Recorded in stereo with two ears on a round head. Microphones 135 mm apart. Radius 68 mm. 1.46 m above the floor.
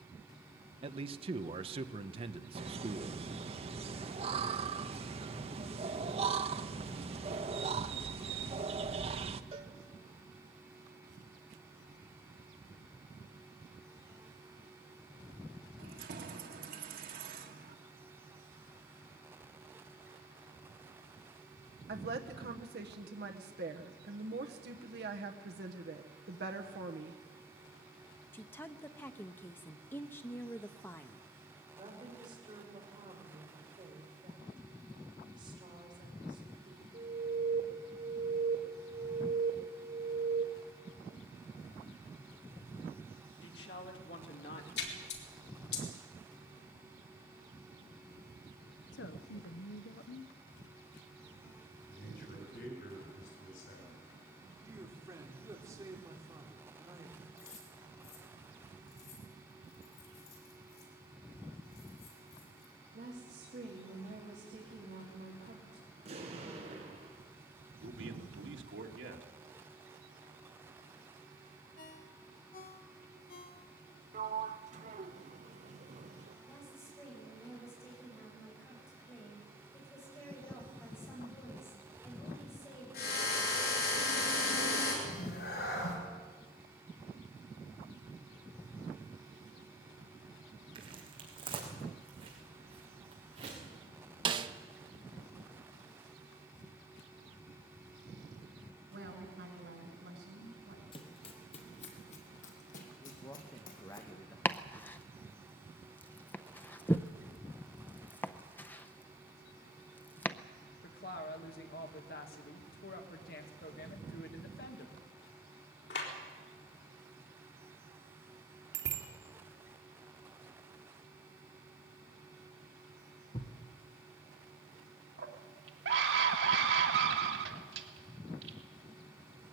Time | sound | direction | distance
0.8 | a man speaking | 40° right (ahead or behind) | 0.9 m
2.5 | laughter | 40° right (ahead or behind) | 1.1 m
9.5 | a cowbell | 40° right (ahead or behind) | 1.8 m
15.8 | keys jangling | 60° right (ahead or behind) | 1.5 m
21.9 | a woman speaking | 75° right (ahead or behind) | 1.2 m
28.3 | a woman speaking | 15° left (ahead or behind) | 0.8 m
31.7 | a woman speaking | 30° right (ahead or behind) | 5.5 m
36.9 | an alarm | 55° right (ahead or behind) | 3 m
43.4 | a woman speaking | 80° left | 2.5 m
44.8 | a splash | 80° left | 3.5 m
48.9 | a woman speaking | 85° left | 0.8 m
51.9 | a man speaking | 75° left (ahead or behind) | 5.5 m
54.6 | a man speaking | 20° right (ahead or behind) | 3.5 m
57.4 | keys jangling | 85° left | 5.5 m
62.9 | a woman speaking | 55° right (ahead or behind) | 3 m
66.0 | an explosion | 45° right (ahead or behind) | 5 m
67.8 | a man speaking | 85° right | 2.5 m
71.8 | a ringtone | 60° left (ahead or behind) | 1.9 m
74.1 | a sliding door | 50° right (ahead or behind) | 0.8 m
76.5 | a woman speaking | 15° left (ahead or behind) | 9 m
82.9 | a drill | 70° left (ahead or behind) | 9 m
85.0 | a cat meowing | 80° left | 8 m
90.8 | footsteps | 35° right (ahead or behind) | 3.5 m
94.2 | a snare drum | 30° right (ahead or behind) | 0.9 m
98.9 | a woman speaking | 90° right | 6 m
100.9 | running footsteps | 35° left (ahead or behind) | 2.5 m
103.0 | a man speaking | 20° left (ahead or behind) | 1.6 m
104.5 | chopping | 15° left (ahead or behind) | 0.6 m
110.8 | a woman speaking | 70° left (ahead or behind) | 2 m
115.9 | a clap | 80° left | 4 m
118.7 | a bicycle bell | 80° right | 3 m
123.3 | a thud | 40° left (ahead or behind) | 1.7 m
125.2 | a scream | 90° right | 2.5 m